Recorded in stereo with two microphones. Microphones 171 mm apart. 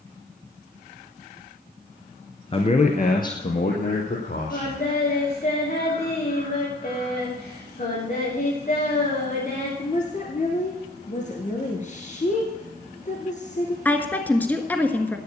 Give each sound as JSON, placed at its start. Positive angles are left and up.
{"t": 2.5, "sound": "a man speaking", "side_deg": 35, "distance_m": 1.3}
{"t": 4.5, "sound": "singing", "side_deg": 55, "distance_m": 6.0}
{"t": 9.8, "sound": "a woman speaking", "side_deg": 45, "distance_m": 2.0}
{"t": 13.8, "sound": "a woman speaking", "side_deg": 10, "distance_m": 1.3}